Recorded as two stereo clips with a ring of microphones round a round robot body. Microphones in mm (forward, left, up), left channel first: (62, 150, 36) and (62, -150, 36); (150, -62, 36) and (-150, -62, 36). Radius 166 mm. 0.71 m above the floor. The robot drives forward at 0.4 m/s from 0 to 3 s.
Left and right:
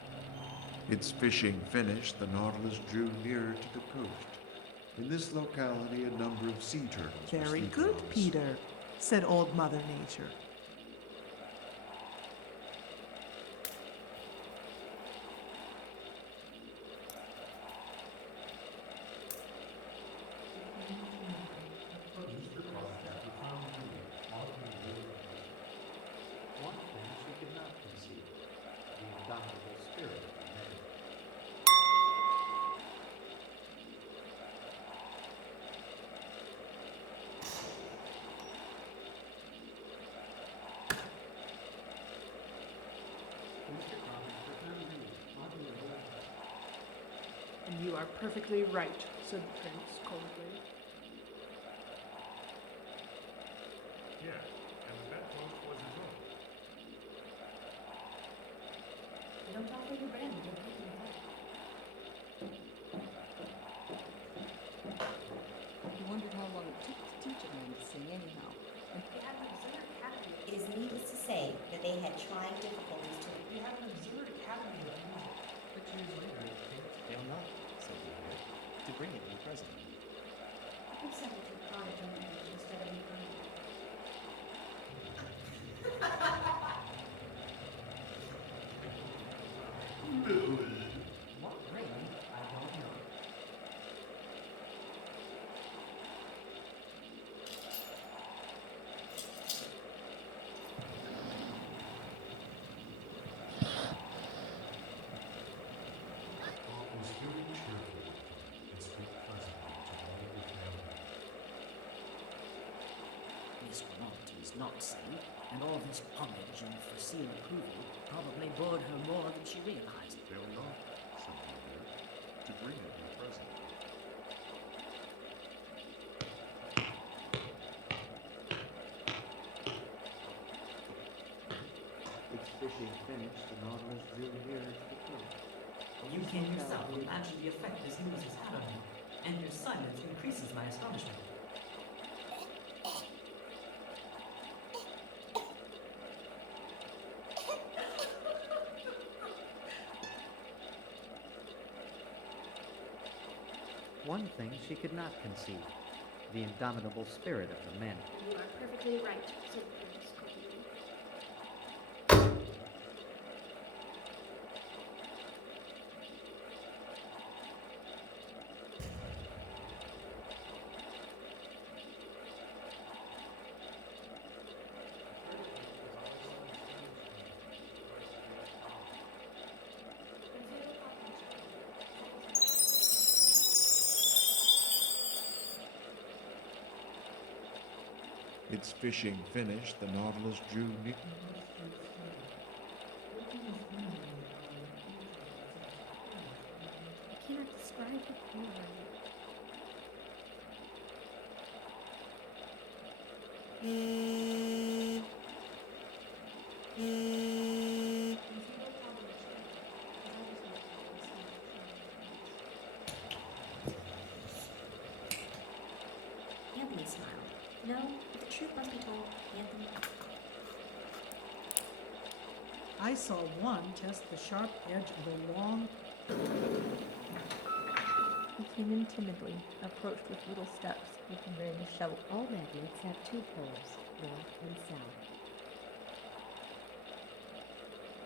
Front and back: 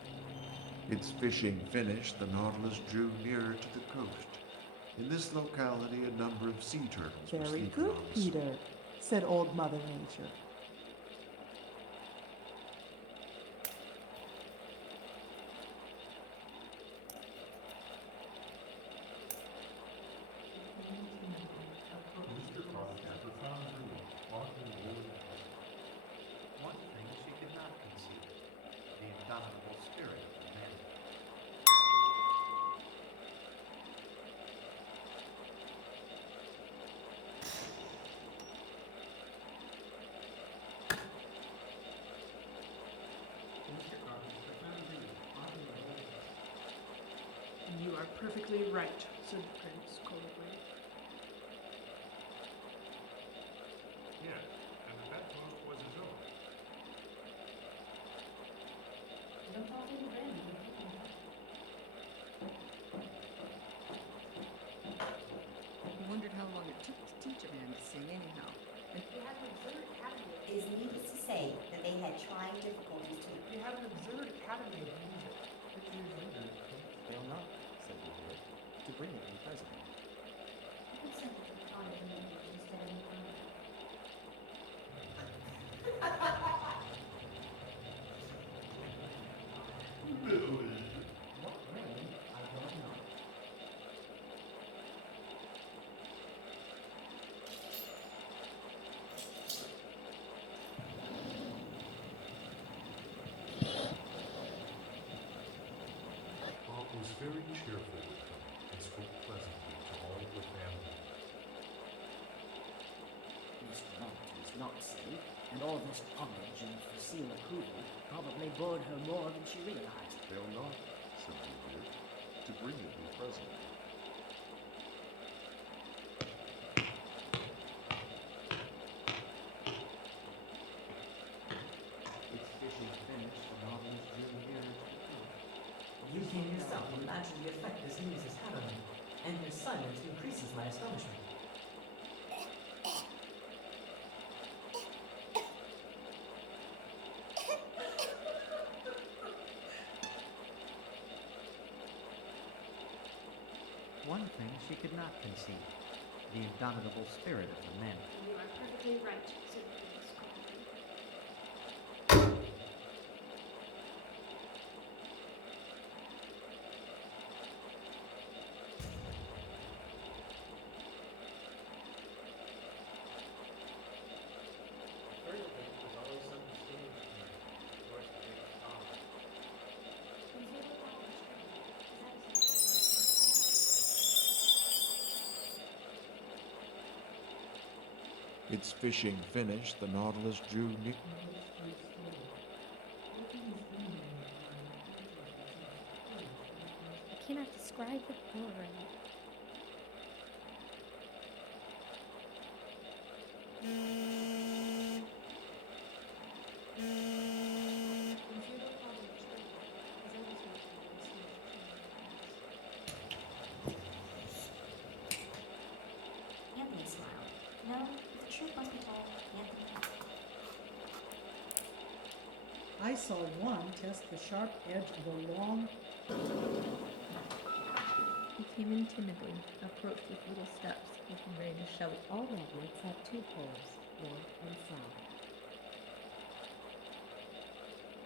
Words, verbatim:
Its fishing finished, the Nautilus drew nearer to the coast. In this locality, a number of sea turtles were sleeping. Very good, Peter, said Old Mother Nature. You are perfectly right, said the prince coldly. Yeah, and the bedpost was his own. Don't talk to the band, don't take him back. He wondered how long it took to teach a man to sing anyhow. And they have an absurd academy. It is needless to say that they had trying difficulties to it. We have an absurd academy of music. Which means later, they'll not. To bring it in present. I could send it to Connor instead of me. What ring? I don't know. Bob was very cheerful. This grant is not so, and all this homage and facile approval probably bored her more than she realized. They'll not, said Peter, to bring it in present. Its fishing finished, the Nautilus drew near to the coast. You can yourself imagine the effect this news has had on me, and your silence increases my astonishment. One thing she could not conceive, the indomitable spirit of the men. You are perfectly right, said the prince. Its fishing finished, the Nautilus drew near. I cannot describe the horror. Anthony smiled. No, the truth must be told, Anthony. I saw one test the sharp edge of a long... He came in timidly, approached with little steps, looking ready to shout. All magnets have two poles, north and south.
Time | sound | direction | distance
0.9 | a man speaking | 85° left | 0.7 m
7.3 | a woman speaking | 110° left | 0.7 m
13.6 | a pop | 150° left | 3 m
20.5 | a woman speaking | 20° right | 8.5 m
22.3 | a man speaking | 115° right | 4 m
26.6 | a man speaking | 165° left | 2 m
31.7 | a clink | 50° right | 0.6 m
37.4 | a gunshot | 125° right | 1.4 m
40.9 | a clap | 50° right | 1.9 m
43.7 | a man speaking | 30° right | 9.5 m
47.7 | a woman speaking | 10° left | 1.4 m
54.2 | a man speaking | 140° left | 2 m
59.5 | a woman speaking | straight ahead | 5 m
62.4 | running footsteps | 20° right | 7 m
66.0 | a woman speaking | 155° left | 0.7 m
69.1 | a woman speaking | 90° left | 3 m
70.5 | a woman speaking | 20° left | 4 m
73.5 | a woman speaking | 95° right | 4.5 m
75.8 | a man speaking | 85° left | 7 m
77.1 | a man speaking | 120° left | 1.2 m
80.9 | a woman speaking | straight ahead | 9.5 m
84.9 | laughter | 35° left | 8.5 m
91.3 | a man speaking | 110° left | 3.5 m
97.5 | keys jangling | 110° left | 5.5 m
100.8 | breathing | 70° right | 0.6 m
106.7 | a man speaking | 95° right | 3 m
113.6 | a man speaking | 85° left | 1.2 m
120.3 | a man speaking | 110° right | 1.0 m
126.2 | footsteps | 85° right | 1.4 m
132.3 | a man speaking | 10° left | 1.8 m
136.1 | a man speaking | 80° left | 3.5 m
142.3 | a cough | 145° right | 1.0 m
147.8 | a giggle | 80° left | 4.5 m
150.0 | a guitar | 160° right | 1.2 m
154.0 | a man speaking | straight ahead | 0.8 m
158.1 | a woman speaking | 45° left | 1.9 m
162.1 | a door slam | 5° left | 2.5 m
168.8 | an explosion | 30° right | 1.1 m
175.1 | a man speaking | 95° right | 3.5 m
180.3 | a woman speaking | 55° left | 4.5 m
182.3 | a chime | 20° left | 1.6 m
188.5 | a man speaking | 125° right | 0.6 m
191.0 | a woman speaking | 20° left | 9.5 m
197.1 | a woman speaking | 90° right | 0.9 m
203.6 | a phone buzzing | 20° left | 0.6 m
208.3 | a woman speaking | 50° right | 3.5 m
212.9 | footsteps | 135° left | 0.9 m
216.6 | a woman speaking | 35° left | 2 m
219.8 | scissors | 140° left | 0.6 m
221.1 | a crack | 45° left | 1.1 m
222.8 | a woman speaking | 125° left | 1.1 m
226.1 | a sliding door | 65° left | 1.1 m
228.4 | a woman speaking | 15° left | 1.0 m
232.1 | a woman speaking | 55° left | 0.7 m